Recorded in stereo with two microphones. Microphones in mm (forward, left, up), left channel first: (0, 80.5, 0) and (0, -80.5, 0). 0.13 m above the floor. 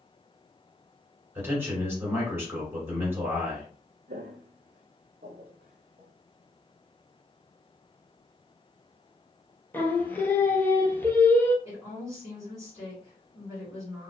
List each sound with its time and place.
1.4 s a man speaking: 15° right (ahead or behind), 1.8 m
4.1 s footsteps: 65° right (ahead or behind), 0.7 m; by 6.1 s 55° right (ahead or behind), 1.2 m
9.7 s singing: 15° left (ahead or behind), 0.5 m
11.7 s a woman speaking: 20° right (ahead or behind), 1.7 m